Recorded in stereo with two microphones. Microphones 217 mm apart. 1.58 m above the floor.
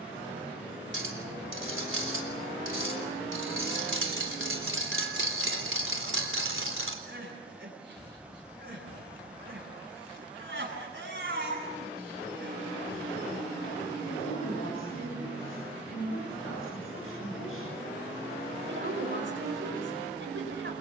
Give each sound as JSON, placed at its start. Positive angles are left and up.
{"t": 0.9, "sound": "a clink", "side_deg": -70, "distance_m": 3.5}
{"t": 7.0, "sound": "crying", "side_deg": -55, "distance_m": 8.5}
{"t": 14.1, "sound": "a woman speaking", "side_deg": 80, "distance_m": 9.5}
{"t": 18.7, "sound": "a woman speaking", "side_deg": -65, "distance_m": 6.0}